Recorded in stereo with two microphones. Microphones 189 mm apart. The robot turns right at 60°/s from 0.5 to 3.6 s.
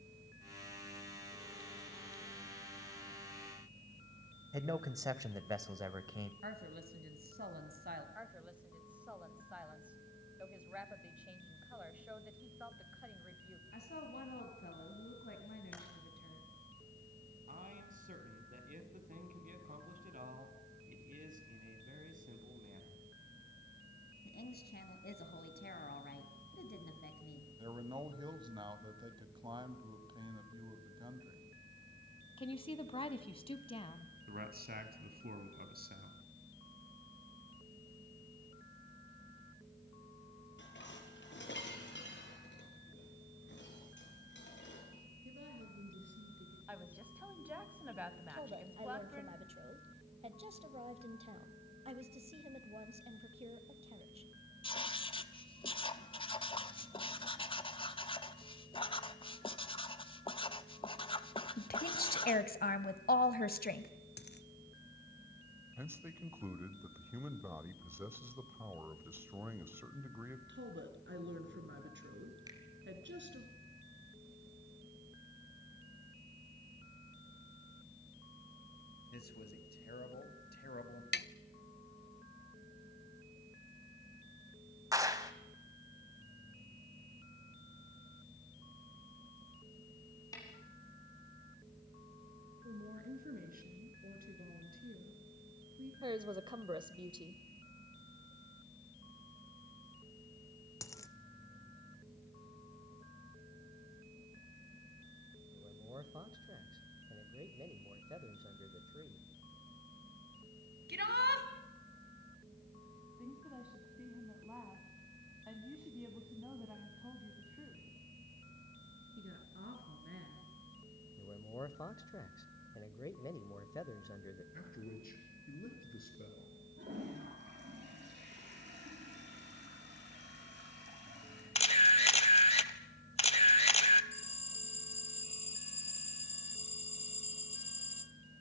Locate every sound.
4.5 s a man speaking: 20° right (ahead or behind), 1.3 m
6.4 s a woman speaking: 55° right (ahead or behind), 2.5 m
8.2 s a woman speaking: 5° right (ahead or behind), 1.6 m
13.7 s a woman speaking: 60° left (ahead or behind), 3 m
15.7 s typing on a keyboard: 10° left (ahead or behind), 5.5 m
17.5 s a man speaking: 45° right (ahead or behind), 3 m
24.2 s a woman speaking: 55° left (ahead or behind), 3 m
27.6 s a man speaking: 25° right (ahead or behind), 1.8 m
32.4 s a woman speaking: 30° left (ahead or behind), 1.8 m
34.3 s a man speaking: 55° right (ahead or behind), 2.5 m
40.6 s dishes clattering: 70° left (ahead or behind), 5 m
45.2 s a woman speaking: 75° right (ahead or behind), 4.5 m
46.7 s a woman speaking: 10° right (ahead or behind), 2 m
48.3 s a woman speaking: 30° right (ahead or behind), 1.5 m
54.6 s writing: 25° left (ahead or behind), 0.9 m
61.6 s a woman speaking: 55° left (ahead or behind), 1.5 m
64.2 s a dropped coin: 60° left (ahead or behind), 1.2 m
65.8 s a man speaking: 10° right (ahead or behind), 1.1 m
70.5 s a woman speaking: 75° right (ahead or behind), 3.5 m
72.5 s a finger snap: 20° right (ahead or behind), 3 m
79.1 s a man speaking: 55° left (ahead or behind), 2 m
81.1 s tapping: 60° left (ahead or behind), 0.8 m
84.9 s a clap: 20° right (ahead or behind), 1.6 m
90.3 s a snare drum: 20° left (ahead or behind), 5.5 m
92.6 s a woman speaking: 50° right (ahead or behind), 4 m
96.0 s a woman speaking: 25° right (ahead or behind), 0.9 m
100.8 s a dropped coin: 15° left (ahead or behind), 0.8 m
105.5 s a man speaking: 20° right (ahead or behind), 1.4 m
110.9 s a shout: 60° right (ahead or behind), 3 m
113.2 s a woman speaking: 5° right (ahead or behind), 2.5 m
119.2 s a woman speaking: 60° right (ahead or behind), 4 m
121.2 s a man speaking: 20° left (ahead or behind), 0.9 m
124.5 s a man speaking: 50° left (ahead or behind), 4.5 m
126.8 s a toilet flushing: 65° right (ahead or behind), 10 m
131.6 s a camera shutter: 35° left (ahead or behind), 1.0 m
134.1 s a bell: 35° left (ahead or behind), 0.8 m